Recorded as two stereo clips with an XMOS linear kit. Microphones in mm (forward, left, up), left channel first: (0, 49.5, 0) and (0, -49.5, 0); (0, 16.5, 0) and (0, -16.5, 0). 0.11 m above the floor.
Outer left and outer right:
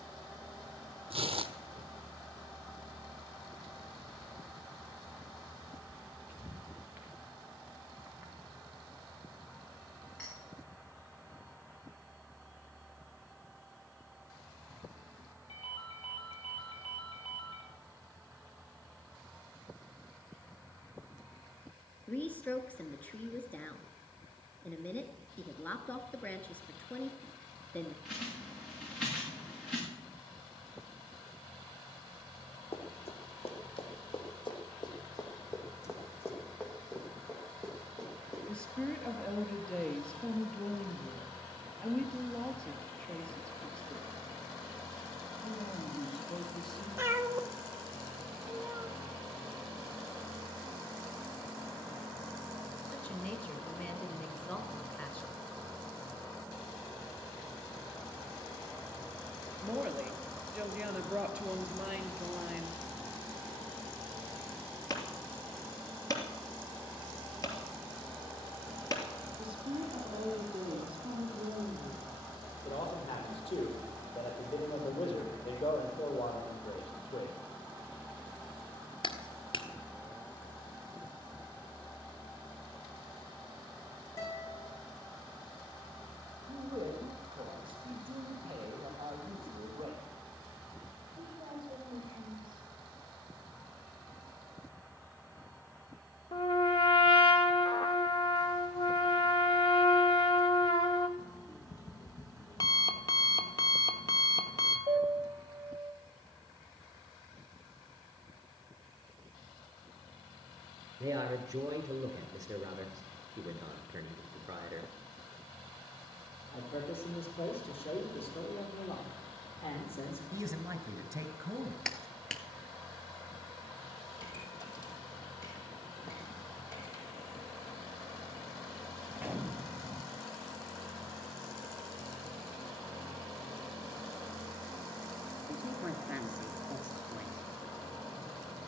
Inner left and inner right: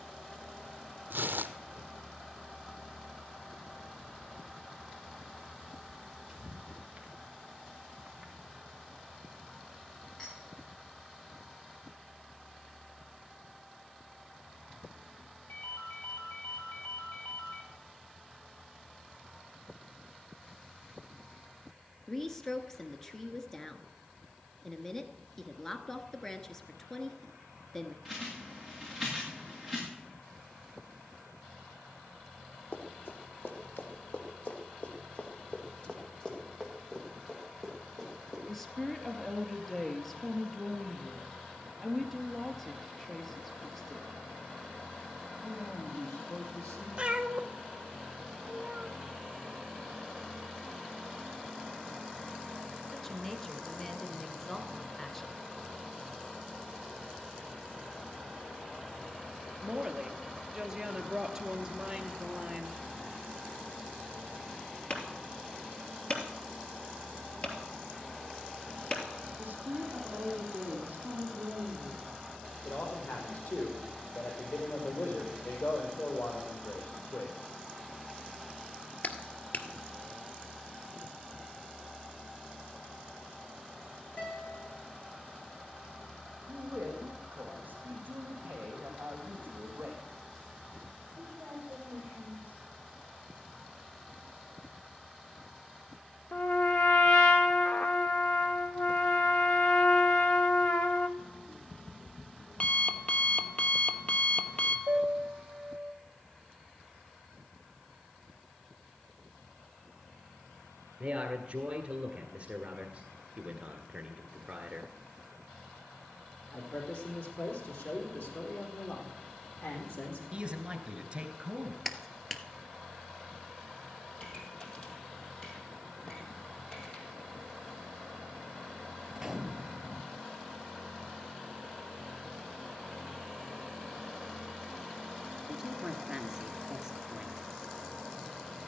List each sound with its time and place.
1.1 s tearing paper: 75° right (ahead or behind), 0.8 m
3.7 s footsteps: 25° left (ahead or behind), 0.6 m; by 9.2 s 25° right (ahead or behind), 4.5 m
10.2 s a clink: 10° left (ahead or behind), 9 m
15.5 s a ringtone: 85° left, 5 m
22.1 s a woman speaking: 15° left (ahead or behind), 1.2 m
28.1 s a bird: 5° left (ahead or behind), 8.5 m
32.7 s running footsteps: 90° left, 3.5 m; by 38.4 s 5° left (ahead or behind), 6 m
38.5 s a woman speaking: 10° left (ahead or behind), 2.5 m
45.4 s a man speaking: 60° left (ahead or behind), 4 m
47.0 s a cat meowing: 25° right (ahead or behind), 1.3 m
52.9 s a woman speaking: 15° left (ahead or behind), 1.5 m
59.6 s a woman speaking: 10° right (ahead or behind), 2 m
64.9 s a clunk: 35° left (ahead or behind), 2.5 m
69.4 s a woman speaking: 60° right (ahead or behind), 4 m
72.7 s a man speaking: 70° left (ahead or behind), 4.5 m
79.0 s a clap: 55° left (ahead or behind), 1.6 m
84.2 s a guitar: 35° left (ahead or behind), 6 m
86.5 s a man speaking: 50° right (ahead or behind), 3.5 m
91.2 s a woman speaking: 45° right (ahead or behind), 4 m
96.3 s a trumpet: 55° left (ahead or behind), 1.6 m
101.2 s an alarm clock: 40° left (ahead or behind), 1.2 m
104.9 s a piano: 55° right (ahead or behind), 2.5 m
111.0 s a man speaking: 35° right (ahead or behind), 1.5 m
116.5 s a man speaking: 70° left (ahead or behind), 4 m
120.3 s a man speaking: 30° right (ahead or behind), 1.5 m
121.8 s a clap: 5° left (ahead or behind), 1.3 m
124.2 s a pop: 35° left (ahead or behind), 3 m
129.1 s a gunshot: 20° right (ahead or behind), 0.6 m
135.5 s a woman speaking: 15° right (ahead or behind), 1.8 m